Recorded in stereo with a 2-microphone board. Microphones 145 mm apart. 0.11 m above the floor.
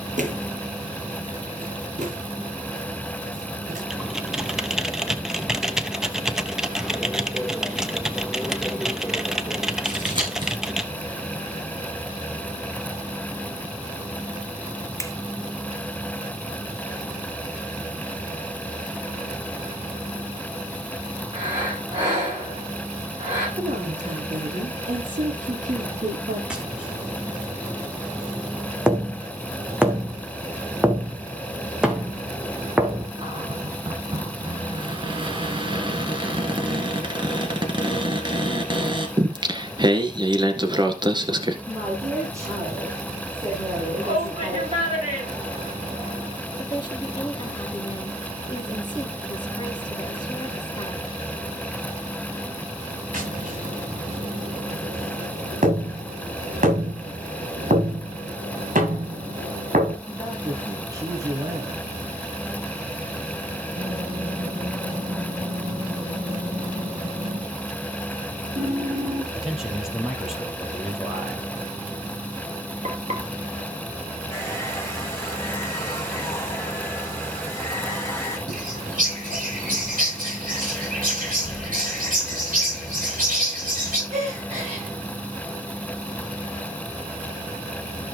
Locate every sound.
0.2 s footsteps: 60° right (ahead or behind), 3 m
3.9 s typing on a keyboard: 5° right (ahead or behind), 0.9 m
9.8 s scissors: 35° right (ahead or behind), 4 m
15.0 s a finger snap: 20° left (ahead or behind), 1.0 m
21.3 s breathing: 40° right (ahead or behind), 8 m
23.6 s a woman speaking: 55° right (ahead or behind), 4.5 m
26.5 s tapping: 5° right (ahead or behind), 2.5 m
33.2 s a cupboard door: 35° right (ahead or behind), 2 m
39.2 s singing: 30° right (ahead or behind), 1.4 m
41.6 s a woman speaking: 20° right (ahead or behind), 4 m
43.7 s a shout: 45° right (ahead or behind), 9 m
46.6 s a woman speaking: 30° left (ahead or behind), 2.0 m
53.1 s tapping: 70° right (ahead or behind), 7.5 m
60.0 s a man speaking: 25° right (ahead or behind), 3.5 m
63.8 s typing on a keyboard: 55° right (ahead or behind), 7 m
69.3 s a man speaking: 5° right (ahead or behind), 3 m
72.8 s frying: 55° right (ahead or behind), 2 m
74.3 s a hair dryer: 20° left (ahead or behind), 3.5 m
78.5 s a bird: 70° right (ahead or behind), 6 m
84.1 s a gasp: 50° right (ahead or behind), 7.5 m